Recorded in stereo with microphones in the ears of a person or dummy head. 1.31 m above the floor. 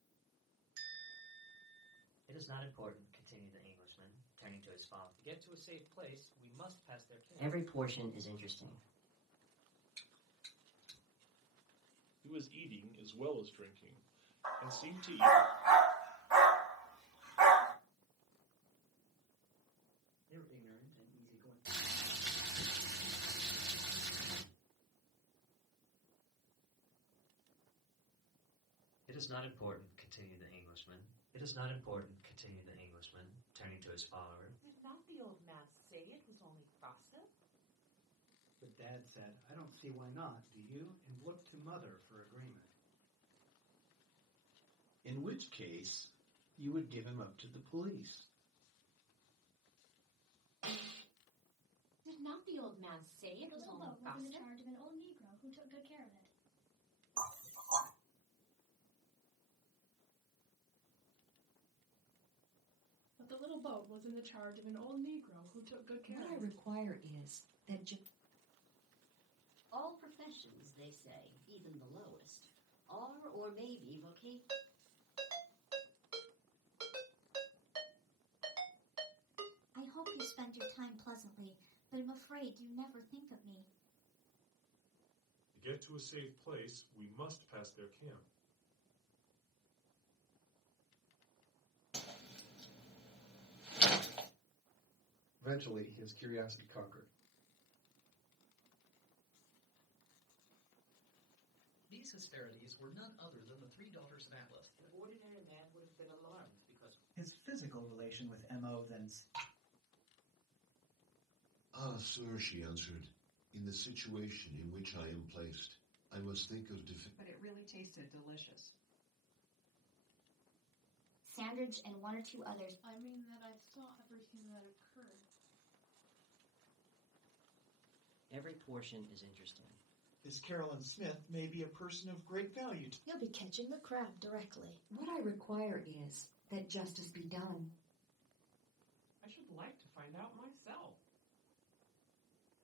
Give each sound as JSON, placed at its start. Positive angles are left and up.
{"t": 0.8, "sound": "a bell", "side_deg": -75, "distance_m": 0.8}
{"t": 2.3, "sound": "a man speaking", "side_deg": -20, "distance_m": 0.8}
{"t": 5.2, "sound": "a man speaking", "side_deg": -20, "distance_m": 0.7}
{"t": 7.4, "sound": "a man speaking", "side_deg": -70, "distance_m": 1.2}
{"t": 10.0, "sound": "chewing", "side_deg": -15, "distance_m": 0.9}
{"t": 12.2, "sound": "a man speaking", "side_deg": -35, "distance_m": 0.6}
{"t": 14.4, "sound": "a dog barking", "side_deg": -20, "distance_m": 1.0}
{"t": 20.3, "sound": "a man speaking", "side_deg": -50, "distance_m": 1.1}
{"t": 21.6, "sound": "boiling", "side_deg": -50, "distance_m": 1.6}
{"t": 29.1, "sound": "a man speaking", "side_deg": 65, "distance_m": 0.8}
{"t": 31.3, "sound": "a man speaking", "side_deg": -75, "distance_m": 1.2}
{"t": 34.6, "sound": "a woman speaking", "side_deg": -15, "distance_m": 0.9}
{"t": 38.6, "sound": "a man speaking", "side_deg": -30, "distance_m": 0.8}
{"t": 45.0, "sound": "a man speaking", "side_deg": -30, "distance_m": 0.6}
{"t": 50.6, "sound": "a snare drum", "side_deg": -40, "distance_m": 1.5}
{"t": 52.0, "sound": "a woman speaking", "side_deg": -75, "distance_m": 1.1}
{"t": 53.4, "sound": "a woman speaking", "side_deg": -10, "distance_m": 1.4}
{"t": 57.2, "sound": "knocking", "side_deg": -25, "distance_m": 0.7}
{"t": 63.2, "sound": "a woman speaking", "side_deg": -60, "distance_m": 0.9}
{"t": 66.1, "sound": "a woman speaking", "side_deg": -55, "distance_m": 1.0}
{"t": 68.0, "sound": "a ringtone", "side_deg": -45, "distance_m": 1.2}
{"t": 69.7, "sound": "a woman speaking", "side_deg": -70, "distance_m": 1.1}
{"t": 74.5, "sound": "a ringtone", "side_deg": -75, "distance_m": 1.6}
{"t": 79.7, "sound": "a woman speaking", "side_deg": -90, "distance_m": 1.5}
{"t": 85.5, "sound": "a man speaking", "side_deg": -70, "distance_m": 1.5}
{"t": 91.9, "sound": "a whoosh", "side_deg": -5, "distance_m": 0.7}
{"t": 95.4, "sound": "a man speaking", "side_deg": -25, "distance_m": 0.8}
{"t": 101.9, "sound": "a man speaking", "side_deg": 55, "distance_m": 0.9}
{"t": 104.8, "sound": "a man speaking", "side_deg": -70, "distance_m": 1.3}
{"t": 107.2, "sound": "a man speaking", "side_deg": -10, "distance_m": 1.3}
{"t": 109.3, "sound": "dripping", "side_deg": -25, "distance_m": 1.4}
{"t": 111.7, "sound": "a man speaking", "side_deg": -70, "distance_m": 1.4}
{"t": 117.2, "sound": "a woman speaking", "side_deg": 75, "distance_m": 0.7}
{"t": 121.2, "sound": "a woman speaking", "side_deg": -15, "distance_m": 1.1}
{"t": 122.8, "sound": "a woman speaking", "side_deg": -10, "distance_m": 0.8}
{"t": 128.3, "sound": "a man speaking", "side_deg": -25, "distance_m": 0.5}
{"t": 130.2, "sound": "a man speaking", "side_deg": 35, "distance_m": 0.7}
{"t": 133.1, "sound": "a woman speaking", "side_deg": -85, "distance_m": 0.8}
{"t": 134.9, "sound": "a woman speaking", "side_deg": -20, "distance_m": 0.8}
{"t": 139.2, "sound": "a woman speaking", "side_deg": -55, "distance_m": 1.2}